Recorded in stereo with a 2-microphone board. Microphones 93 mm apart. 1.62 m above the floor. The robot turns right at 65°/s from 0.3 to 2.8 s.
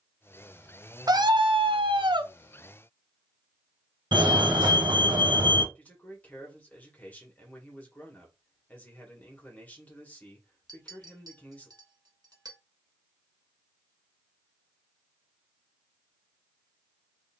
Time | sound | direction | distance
1.1 | a scream | 135° right | 0.7 m
4.1 | a fire alarm | 55° right (ahead or behind) | 1.4 m
5.8 | a man speaking | 15° left (ahead or behind) | 1.5 m
10.7 | a clink | 45° right (ahead or behind) | 1.1 m